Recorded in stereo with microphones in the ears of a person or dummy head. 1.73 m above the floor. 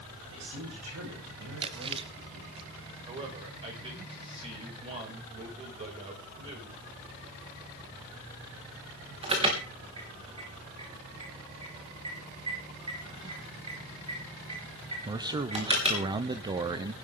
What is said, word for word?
It seems true. However, I didn't see one local dugout canoe. Mercer reached around the door in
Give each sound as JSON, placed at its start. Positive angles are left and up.
{"t": 0.2, "sound": "a woman speaking", "side_deg": -85, "distance_m": 9.0}
{"t": 1.6, "sound": "chewing", "side_deg": -30, "distance_m": 1.2}
{"t": 3.1, "sound": "a man speaking", "side_deg": -30, "distance_m": 7.0}
{"t": 9.2, "sound": "an alarm", "side_deg": -30, "distance_m": 3.5}
{"t": 15.1, "sound": "a man speaking", "side_deg": -20, "distance_m": 0.9}